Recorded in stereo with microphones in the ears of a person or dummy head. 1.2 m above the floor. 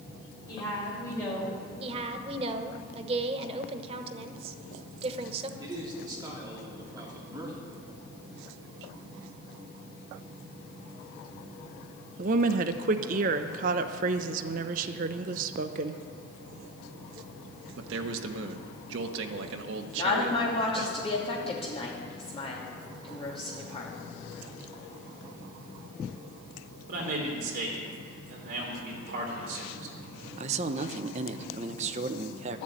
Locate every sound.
0.5 s a woman speaking: 20° left (ahead or behind), 4.5 m; by 1.6 s 10° left (ahead or behind), 4 m
1.8 s a woman speaking: 30° right (ahead or behind), 1.1 m
5.6 s a man speaking: 20° right (ahead or behind), 3 m
12.2 s a woman speaking: 40° right (ahead or behind), 0.5 m
17.8 s a man speaking: 70° right (ahead or behind), 1.1 m
19.9 s a woman speaking: 30° left (ahead or behind), 2.5 m
26.9 s a man speaking: 60° right (ahead or behind), 3 m
30.4 s a man speaking: 30° right (ahead or behind), 0.6 m